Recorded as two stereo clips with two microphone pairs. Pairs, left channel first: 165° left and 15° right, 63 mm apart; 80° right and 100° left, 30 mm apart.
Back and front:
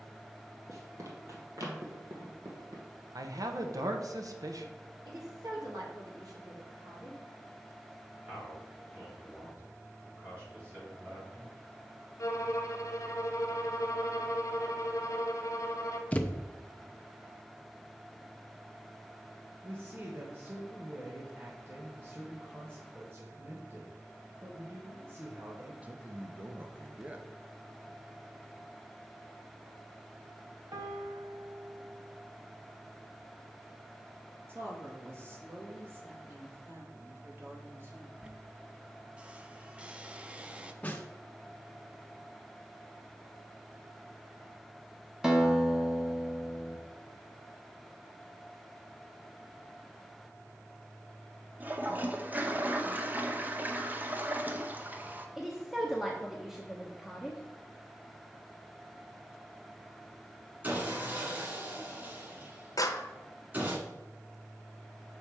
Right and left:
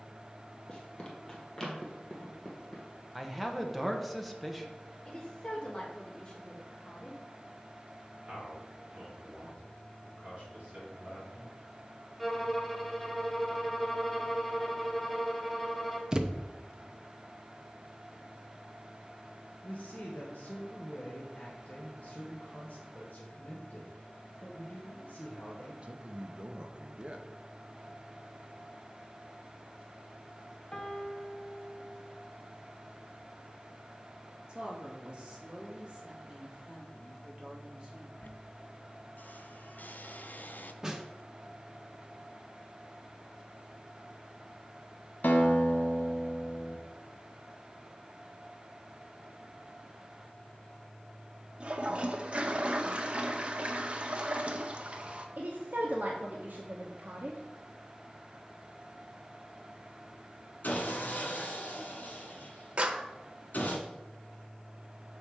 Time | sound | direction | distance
0.7 | running footsteps | 30° right | 1.9 m
3.1 | a man speaking | 5° left | 0.9 m
5.0 | a woman speaking | 20° right | 2.5 m
8.2 | a man speaking | 40° left | 4 m
12.2 | a violin | 165° right | 1.2 m
16.1 | a thud | 125° left | 0.5 m
19.6 | a man speaking | 65° right | 1.5 m
25.8 | a man speaking | 50° left | 0.9 m
30.7 | a piano | 20° right | 1.0 m
34.5 | a woman speaking | 35° left | 2 m
38.2 | a squeak | 85° right | 0.5 m
40.8 | a snare drum | 145° left | 0.9 m
45.2 | a guitar | 90° right | 1.3 m
51.6 | a toilet flushing | 45° left | 0.7 m
55.4 | a woman speaking | 70° left | 0.9 m
60.6 | sawing | 70° right | 1.8 m
62.8 | a clap | 145° left | 0.8 m